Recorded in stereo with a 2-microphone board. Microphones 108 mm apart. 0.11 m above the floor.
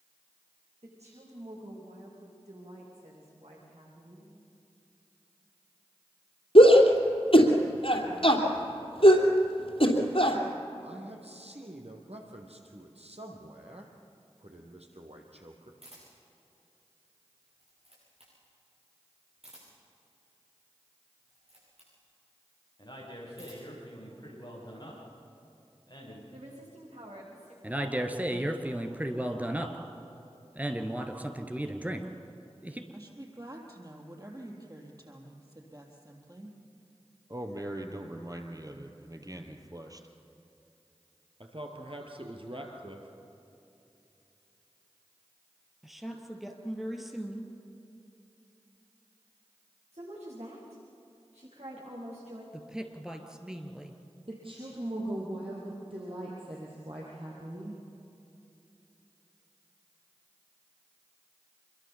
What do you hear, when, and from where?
0.8 s a woman speaking: 80° right, 8 m; by 4.4 s 70° right (ahead or behind), 8 m
6.5 s a shout: 60° left (ahead or behind), 3 m
10.8 s a man speaking: 70° right (ahead or behind), 3.5 m
15.8 s a camera shutter: 70° right (ahead or behind), 8.5 m
22.8 s a man speaking: 40° left (ahead or behind), 9.5 m
26.3 s a woman speaking: 75° right (ahead or behind), 8.5 m
27.6 s a man speaking: 15° right (ahead or behind), 1.8 m
32.9 s a woman speaking: 35° right (ahead or behind), 3.5 m
37.3 s a man speaking: 35° right (ahead or behind), 2.5 m
41.4 s a man speaking: 55° right (ahead or behind), 2.5 m
45.8 s a woman speaking: centre (ahead or behind), 2.5 m
49.9 s a woman speaking: 80° right, 8 m
52.5 s a man speaking: 5° right (ahead or behind), 2 m
54.3 s a woman speaking: 55° right (ahead or behind), 4 m